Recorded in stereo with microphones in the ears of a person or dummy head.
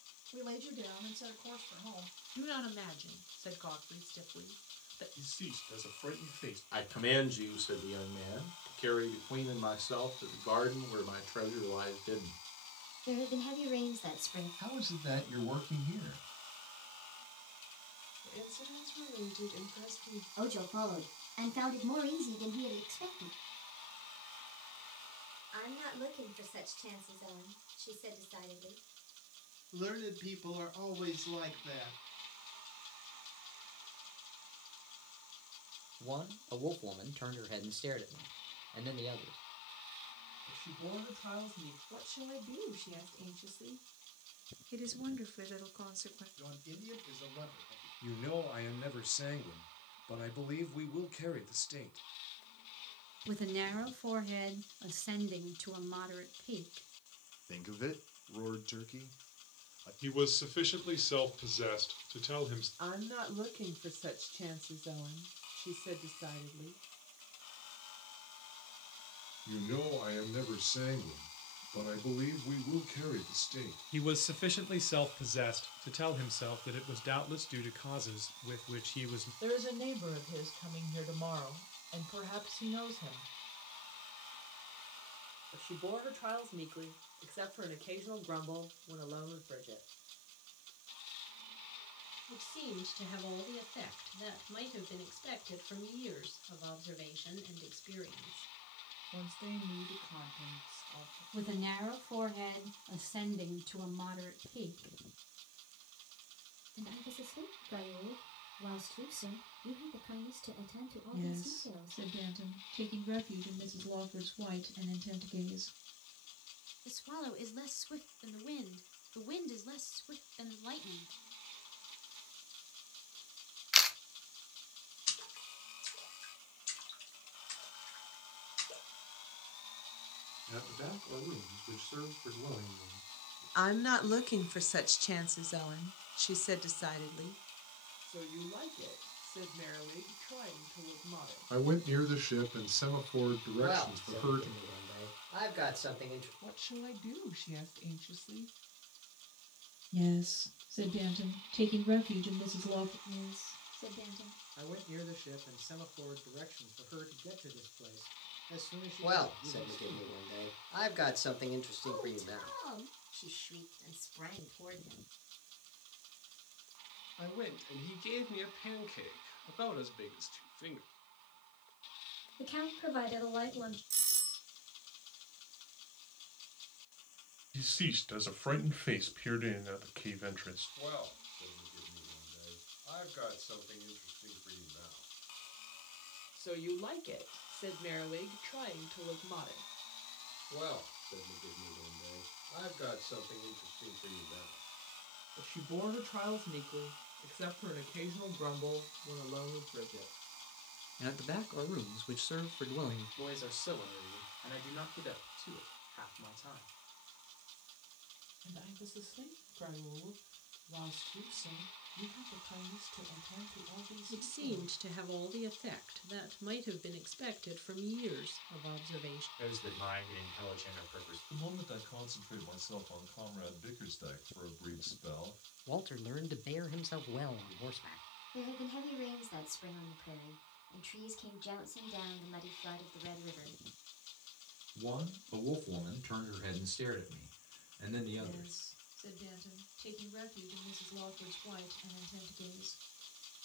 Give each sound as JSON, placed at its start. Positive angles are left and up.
{"t": 0.3, "sound": "a woman speaking", "side_deg": -55, "distance_m": 1.3}
{"t": 2.4, "sound": "a woman speaking", "side_deg": 70, "distance_m": 1.1}
{"t": 5.2, "sound": "a man speaking", "side_deg": 75, "distance_m": 1.8}
{"t": 6.7, "sound": "a man speaking", "side_deg": 75, "distance_m": 1.2}
{"t": 13.1, "sound": "a woman speaking", "side_deg": 70, "distance_m": 1.5}
{"t": 14.6, "sound": "a man speaking", "side_deg": -25, "distance_m": 0.9}
{"t": 18.2, "sound": "a woman speaking", "side_deg": 60, "distance_m": 1.8}
{"t": 20.4, "sound": "a woman speaking", "side_deg": -45, "distance_m": 1.4}
{"t": 25.5, "sound": "a woman speaking", "side_deg": -85, "distance_m": 1.9}
{"t": 29.7, "sound": "a man speaking", "side_deg": -55, "distance_m": 1.4}
{"t": 36.0, "sound": "a man speaking", "side_deg": -25, "distance_m": 0.6}
{"t": 40.5, "sound": "a woman speaking", "side_deg": -75, "distance_m": 2.5}
{"t": 41.9, "sound": "a woman speaking", "side_deg": -65, "distance_m": 1.7}
{"t": 44.7, "sound": "a woman speaking", "side_deg": -50, "distance_m": 0.7}
{"t": 46.4, "sound": "a man speaking", "side_deg": -65, "distance_m": 1.8}
{"t": 48.0, "sound": "a man speaking", "side_deg": 65, "distance_m": 0.8}
{"t": 53.3, "sound": "a woman speaking", "side_deg": -60, "distance_m": 0.6}
{"t": 57.5, "sound": "a man speaking", "side_deg": 20, "distance_m": 0.6}
{"t": 60.0, "sound": "a man speaking", "side_deg": 30, "distance_m": 0.9}
{"t": 62.8, "sound": "a woman speaking", "side_deg": -30, "distance_m": 0.6}
{"t": 69.5, "sound": "a man speaking", "side_deg": 75, "distance_m": 1.8}
{"t": 73.9, "sound": "a man speaking", "side_deg": 45, "distance_m": 0.5}
{"t": 79.4, "sound": "a woman speaking", "side_deg": -30, "distance_m": 0.9}
{"t": 85.5, "sound": "a woman speaking", "side_deg": -35, "distance_m": 0.7}
{"t": 92.3, "sound": "a woman speaking", "side_deg": 60, "distance_m": 1.7}
{"t": 99.1, "sound": "a woman speaking", "side_deg": -55, "distance_m": 1.2}
{"t": 101.3, "sound": "a woman speaking", "side_deg": -20, "distance_m": 1.1}
{"t": 106.8, "sound": "a woman speaking", "side_deg": -75, "distance_m": 1.6}
{"t": 111.1, "sound": "a woman speaking", "side_deg": -55, "distance_m": 1.3}
{"t": 116.8, "sound": "a woman speaking", "side_deg": 80, "distance_m": 0.8}
{"t": 123.7, "sound": "a camera shutter", "side_deg": 0, "distance_m": 0.5}
{"t": 125.1, "sound": "a splash", "side_deg": 70, "distance_m": 1.8}
{"t": 130.5, "sound": "a man speaking", "side_deg": -75, "distance_m": 1.5}
{"t": 133.6, "sound": "a woman speaking", "side_deg": 65, "distance_m": 0.7}
{"t": 138.1, "sound": "a woman speaking", "side_deg": -45, "distance_m": 1.2}
{"t": 141.5, "sound": "a man speaking", "side_deg": -85, "distance_m": 0.7}
{"t": 143.6, "sound": "a man speaking", "side_deg": -45, "distance_m": 1.2}
{"t": 146.4, "sound": "a woman speaking", "side_deg": 50, "distance_m": 1.4}
{"t": 149.9, "sound": "a woman speaking", "side_deg": -45, "distance_m": 1.1}
{"t": 153.1, "sound": "a woman speaking", "side_deg": 60, "distance_m": 1.8}
{"t": 154.6, "sound": "a man speaking", "side_deg": -55, "distance_m": 0.9}
{"t": 159.0, "sound": "a man speaking", "side_deg": 85, "distance_m": 0.9}
{"t": 161.8, "sound": "a woman speaking", "side_deg": 55, "distance_m": 1.3}
{"t": 167.2, "sound": "a man speaking", "side_deg": 70, "distance_m": 1.0}
{"t": 172.4, "sound": "a woman speaking", "side_deg": 85, "distance_m": 1.8}
{"t": 173.9, "sound": "a doorbell", "side_deg": -65, "distance_m": 2.5}
{"t": 177.5, "sound": "a man speaking", "side_deg": -10, "distance_m": 0.8}
{"t": 180.8, "sound": "a man speaking", "side_deg": 60, "distance_m": 1.4}
{"t": 186.4, "sound": "a woman speaking", "side_deg": 45, "distance_m": 1.1}
{"t": 190.5, "sound": "a man speaking", "side_deg": 65, "distance_m": 1.5}
{"t": 195.4, "sound": "a woman speaking", "side_deg": -50, "distance_m": 1.2}
{"t": 201.0, "sound": "a man speaking", "side_deg": 45, "distance_m": 0.6}
{"t": 203.2, "sound": "a man speaking", "side_deg": 65, "distance_m": 1.2}
{"t": 208.4, "sound": "a woman speaking", "side_deg": -75, "distance_m": 1.8}
{"t": 214.1, "sound": "a woman speaking", "side_deg": -45, "distance_m": 0.6}
{"t": 219.4, "sound": "a man speaking", "side_deg": 70, "distance_m": 2.5}
{"t": 221.3, "sound": "a man speaking", "side_deg": 35, "distance_m": 1.1}
{"t": 225.7, "sound": "a man speaking", "side_deg": 60, "distance_m": 0.5}
{"t": 228.3, "sound": "a woman speaking", "side_deg": 80, "distance_m": 2.5}
{"t": 234.8, "sound": "a man speaking", "side_deg": -70, "distance_m": 2.0}
{"t": 238.2, "sound": "a woman speaking", "side_deg": 80, "distance_m": 3.0}